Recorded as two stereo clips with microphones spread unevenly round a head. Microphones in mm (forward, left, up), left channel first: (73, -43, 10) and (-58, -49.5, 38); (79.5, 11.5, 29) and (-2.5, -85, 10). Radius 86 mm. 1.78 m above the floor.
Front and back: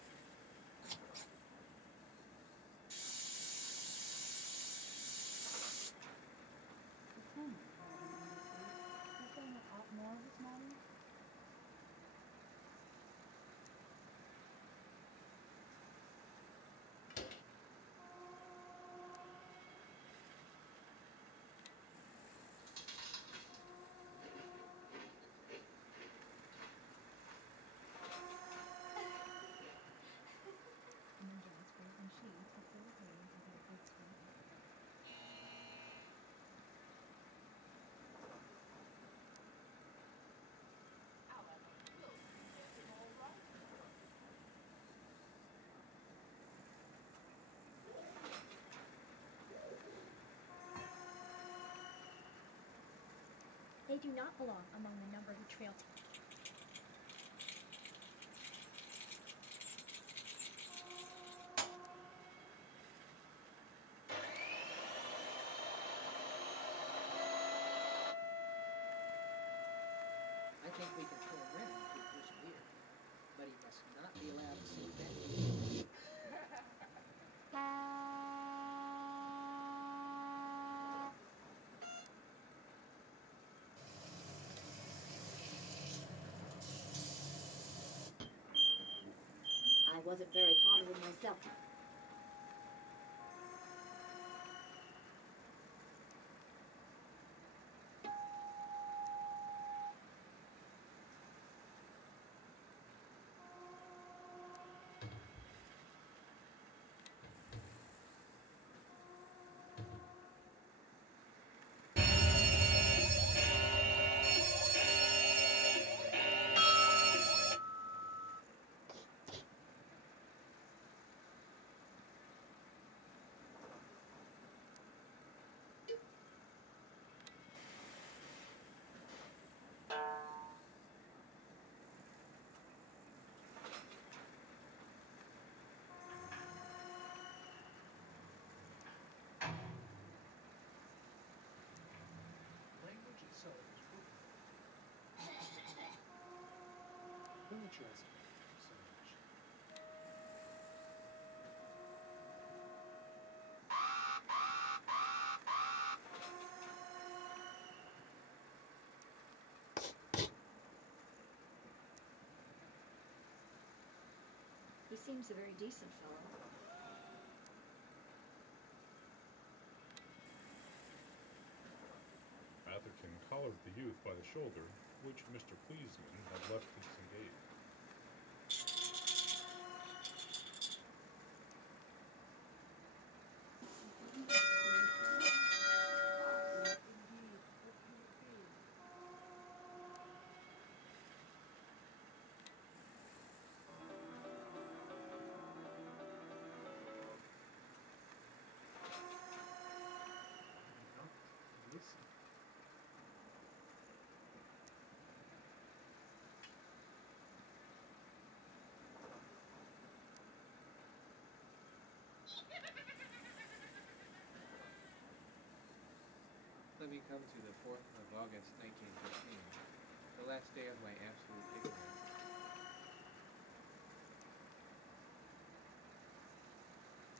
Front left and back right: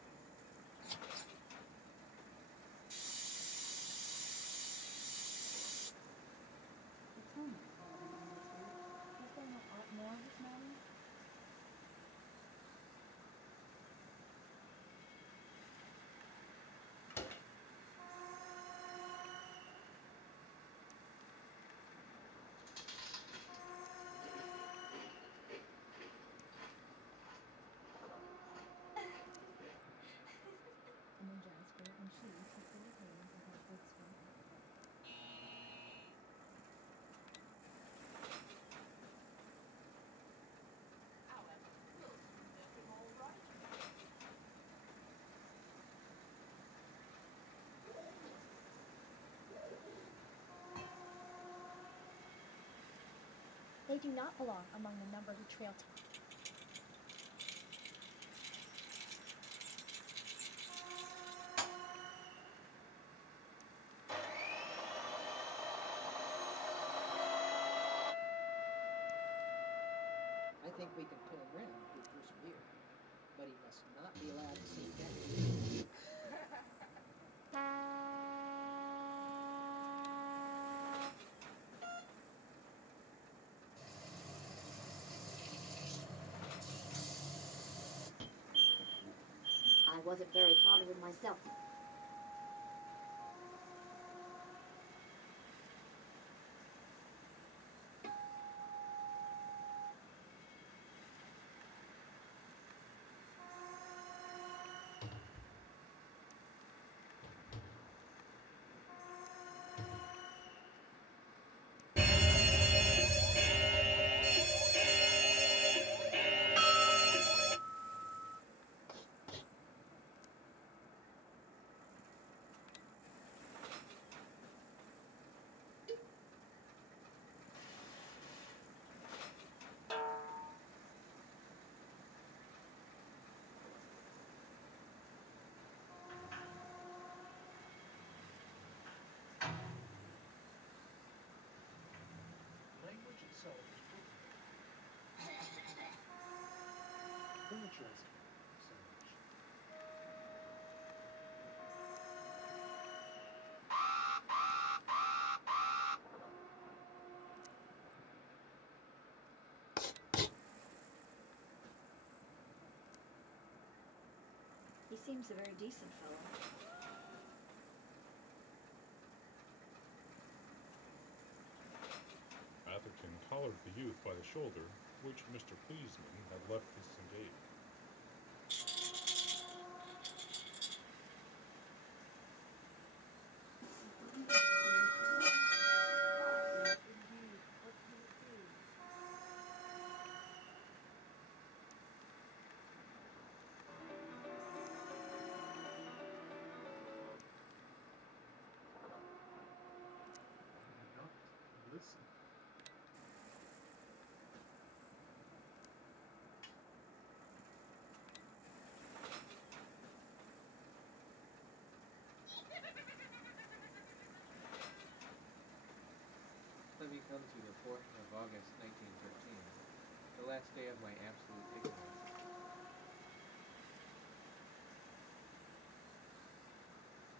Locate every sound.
0.8 s scissors: 140° left, 2 m
2.9 s a hiss: 170° left, 2 m
7.2 s a woman speaking: 135° left, 0.8 m
17.1 s a door slam: 5° right, 0.7 m
22.6 s chewing: 165° left, 1.9 m
29.0 s a giggle: 135° left, 2.5 m
31.2 s a woman speaking: 145° left, 0.8 m
35.0 s a buzzer: 165° right, 1.8 m
41.3 s a woman speaking: 140° left, 2.0 m
47.8 s a zipper: 150° left, 1.8 m
50.8 s a thud: 130° right, 1.5 m
53.9 s a woman speaking: 5° right, 0.6 m
56.0 s keys jangling: 80° right, 0.7 m
61.6 s a pop: 170° right, 1.2 m
64.1 s a blender: 155° left, 2 m
67.1 s a flute: 130° left, 2.5 m
70.6 s a man speaking: 165° left, 0.9 m
74.2 s tape being pulled: 130° right, 0.8 m
75.9 s laughter: 115° left, 0.8 m
77.5 s a trumpet: straight behind, 0.5 m
81.8 s a doorbell: 175° right, 1.3 m
83.8 s frying: 155° left, 2.5 m
88.2 s a fire alarm: 175° right, 1.3 m
89.9 s a woman speaking: 160° left, 1.3 m
91.5 s a guitar: 160° left, 0.7 m
98.0 s a guitar: 155° right, 1.0 m
105.0 s a cupboard door: 35° left, 0.6 m
112.0 s a fire alarm: 160° left, 1.9 m
116.5 s a chime: 155° left, 2.5 m
118.9 s writing: 130° left, 1.1 m
125.9 s a cowbell: 170° left, 2 m
127.5 s a gunshot: 75° left, 0.8 m
129.9 s a snare drum: 130° left, 1.0 m
136.1 s a sliding door: 125° left, 1.8 m
142.7 s a man speaking: 145° left, 2 m
145.2 s a cough: 165° right, 1.4 m
147.5 s a man speaking: 130° left, 0.6 m
149.7 s a flute: 30° left, 0.9 m
153.7 s an alarm: 175° left, 1.3 m
159.8 s writing: 55° left, 0.6 m
164.9 s a woman speaking: 175° left, 1.2 m
166.5 s a gasp: 150° left, 1.4 m
172.7 s a man speaking: 45° left, 0.7 m
178.5 s a rattle: 175° left, 1.6 m
183.6 s a chime: 125° left, 0.7 m
186.8 s a woman speaking: 5° right, 0.6 m
193.7 s a piano: 135° left, 0.5 m
200.6 s a man speaking: 175° right, 1.6 m
206.4 s a snare drum: 90° left, 1.0 m
212.3 s laughter: 105° left, 0.6 m
216.8 s a man speaking: 160° left, 0.8 m
221.6 s a splash: 65° right, 0.9 m